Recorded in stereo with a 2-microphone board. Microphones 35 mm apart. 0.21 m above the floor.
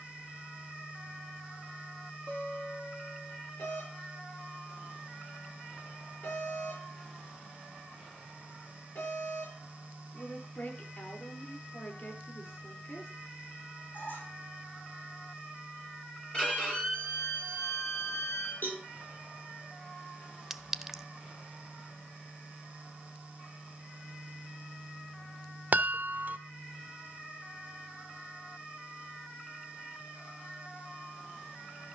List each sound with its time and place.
2.3 s a guitar: 70° left (ahead or behind), 5 m
3.6 s a doorbell: 75° left (ahead or behind), 6.5 m
10.1 s a woman speaking: 70° left (ahead or behind), 4 m
13.9 s a squeak: 70° left (ahead or behind), 7 m
16.3 s a violin: 20° left (ahead or behind), 3 m
18.6 s a cowbell: 60° left (ahead or behind), 7 m
20.5 s a clink: 5° right (ahead or behind), 0.7 m
25.7 s a chime: 50° right (ahead or behind), 0.8 m